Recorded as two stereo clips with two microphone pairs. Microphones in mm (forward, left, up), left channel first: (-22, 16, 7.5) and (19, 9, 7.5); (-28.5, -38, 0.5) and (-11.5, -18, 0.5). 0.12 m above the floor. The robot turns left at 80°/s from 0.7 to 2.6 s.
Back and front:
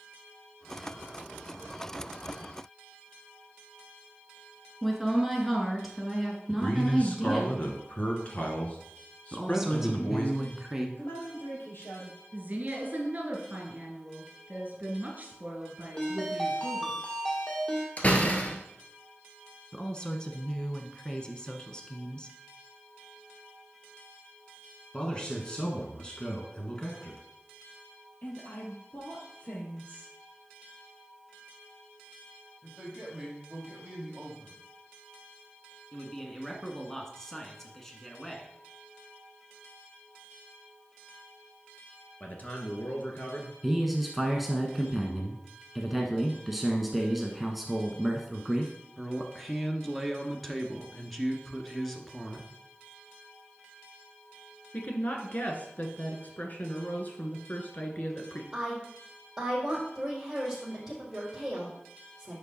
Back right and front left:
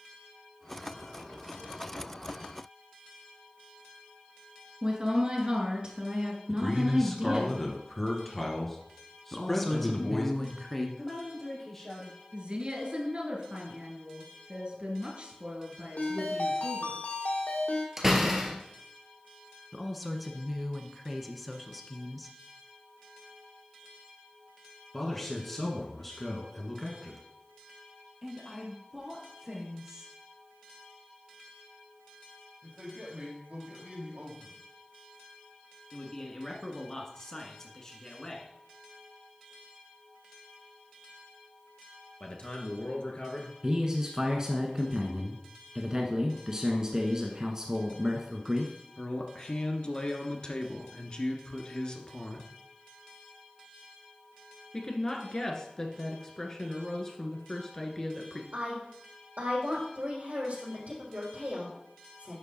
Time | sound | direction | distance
4.8 | a woman speaking | 80° left | 2 m
6.5 | a man speaking | 160° left | 2 m
9.3 | a woman speaking | 65° right | 1.2 m
11.0 | a woman speaking | 155° left | 4.5 m
12.3 | a woman speaking | 15° left | 2.0 m
16.0 | a ringtone | 120° right | 2 m
18.0 | a door slam | 125° left | 1.7 m
19.7 | a woman speaking | 140° left | 1.1 m
24.9 | a man speaking | 165° left | 1.6 m
28.2 | a woman speaking | 120° left | 3.5 m
32.6 | a man speaking | 70° left | 4.5 m
35.9 | a man speaking | 125° right | 1.5 m
42.2 | a man speaking | 160° right | 2 m
43.6 | a man speaking | 80° left | 1.1 m
49.0 | a man speaking | 105° right | 1.4 m
54.7 | a woman speaking | 170° left | 1.7 m
58.5 | a woman speaking | 70° left | 4 m